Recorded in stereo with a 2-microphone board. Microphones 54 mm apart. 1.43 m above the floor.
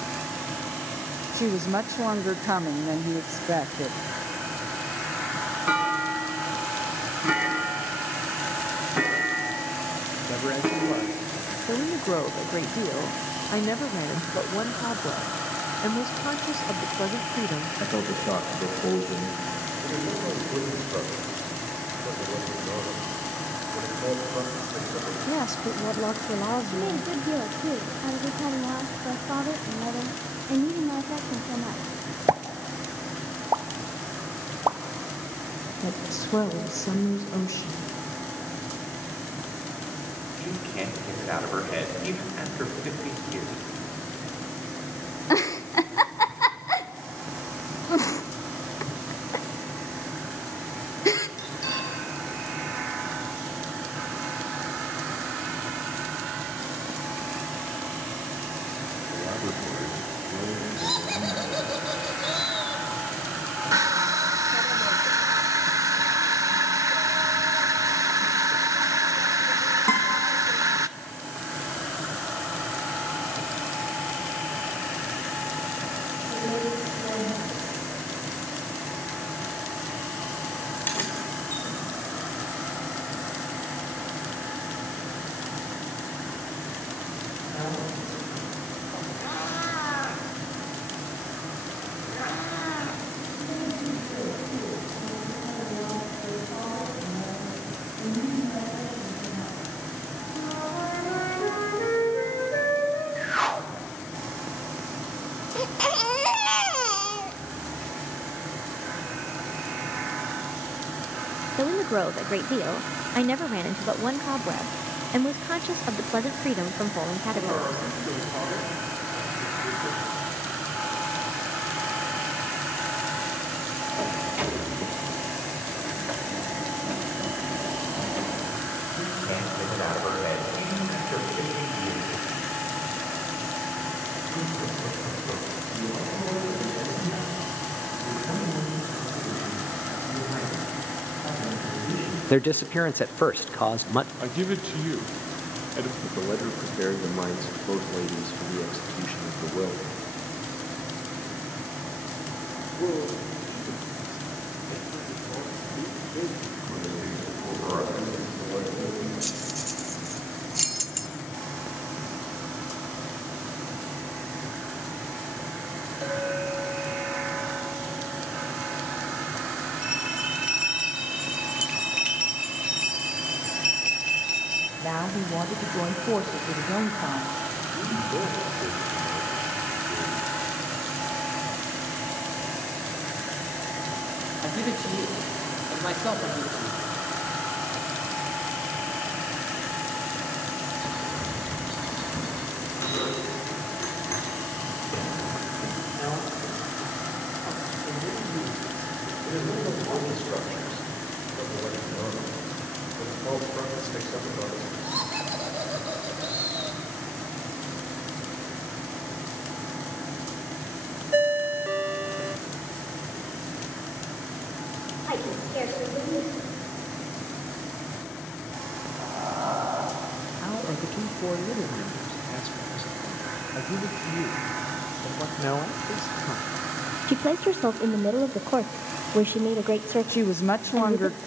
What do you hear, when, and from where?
1.3 s a woman speaking: 65° right (ahead or behind), 0.5 m
5.7 s a clunk: 20° right (ahead or behind), 9 m
10.1 s a man speaking: 60° left (ahead or behind), 1.1 m
11.7 s a woman speaking: 75° left (ahead or behind), 0.6 m
17.8 s a man speaking: 85° left, 1.6 m
19.8 s a man speaking: 50° right (ahead or behind), 6 m
25.3 s a woman speaking: 75° left (ahead or behind), 0.6 m
26.7 s a woman speaking: 40° right (ahead or behind), 0.9 m
32.3 s a pop: 80° right, 0.7 m
35.8 s a woman speaking: 80° left, 1.5 m
40.4 s a man speaking: centre (ahead or behind), 4 m
45.3 s a giggle: 75° left (ahead or behind), 0.7 m
51.4 s cutlery clinking: 80° left, 5.5 m
59.1 s a man speaking: 75° right (ahead or behind), 3 m
60.8 s laughter: 10° right (ahead or behind), 4 m
63.7 s crushing: 80° right, 0.6 m
69.9 s a guitar: 55° left (ahead or behind), 2.5 m
76.3 s a woman speaking: 65° left (ahead or behind), 9 m
80.8 s keys jangling: 40° left (ahead or behind), 4 m
87.5 s a man speaking: 65° left (ahead or behind), 9.5 m
89.2 s a cat meowing: 45° left (ahead or behind), 2.5 m
93.3 s a woman speaking: 85° left, 9 m
100.3 s a flute: 70° left (ahead or behind), 4.5 m
103.2 s a whoosh: 5° left (ahead or behind), 1.2 m
105.5 s a baby crying: 20° left (ahead or behind), 0.9 m
111.6 s a woman speaking: 30° right (ahead or behind), 0.5 m
117.3 s a man speaking: 40° right (ahead or behind), 4 m
124.0 s a sliding door: 30° right (ahead or behind), 1.5 m
128.9 s a man speaking: 75° left (ahead or behind), 7.5 m
134.3 s laughter: 55° left (ahead or behind), 4.5 m
135.7 s a man speaking: 45° left (ahead or behind), 10 m
142.3 s a man speaking: 35° left (ahead or behind), 0.5 m
144.2 s a man speaking: 25° right (ahead or behind), 1.5 m
146.0 s a man speaking: 25° left (ahead or behind), 1.6 m
152.8 s a man speaking: 75° left (ahead or behind), 3.5 m
156.6 s a man speaking: 40° right (ahead or behind), 7.5 m
159.2 s keys jangling: centre (ahead or behind), 1.4 m
166.0 s a clink: 30° right (ahead or behind), 5 m
169.8 s a bell: 20° right (ahead or behind), 2.5 m
174.8 s a woman speaking: 5° left (ahead or behind), 1.4 m
177.7 s a man speaking: 45° right (ahead or behind), 5 m
184.4 s a man speaking: centre (ahead or behind), 2.5 m
190.8 s a bird: centre (ahead or behind), 8.5 m
192.6 s a bell: 55° left (ahead or behind), 5.5 m
195.9 s a man speaking: 25° left (ahead or behind), 4.5 m
199.2 s a man speaking: 15° left (ahead or behind), 6.5 m
204.8 s laughter: 25° right (ahead or behind), 7 m
211.1 s a ringtone: 35° right (ahead or behind), 1.0 m
215.1 s a woman speaking: 35° left (ahead or behind), 4.5 m
219.0 s breathing: 70° right (ahead or behind), 2 m
220.4 s a man speaking: 25° left (ahead or behind), 1.2 m
223.5 s a man speaking: 55° left (ahead or behind), 1.0 m
225.4 s a man speaking: 65° left (ahead or behind), 0.7 m
227.1 s a woman speaking: 40° right (ahead or behind), 0.5 m
230.1 s a woman speaking: 50° left (ahead or behind), 0.5 m